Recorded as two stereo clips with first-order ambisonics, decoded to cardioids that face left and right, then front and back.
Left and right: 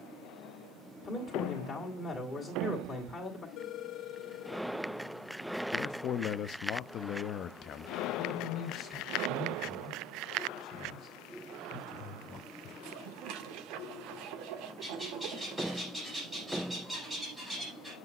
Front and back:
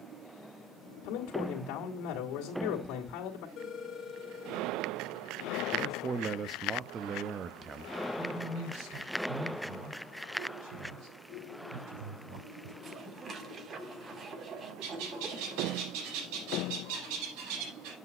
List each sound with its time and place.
1.0 s a man speaking: 20° left, 2.5 m
3.6 s a phone ringing: 50° left, 1.5 m
5.7 s a man speaking: 120° left, 0.7 m
8.2 s a man speaking: 155° left, 6 m
12.8 s dishes clattering: 115° right, 1.3 m
14.8 s a bird: 175° right, 5 m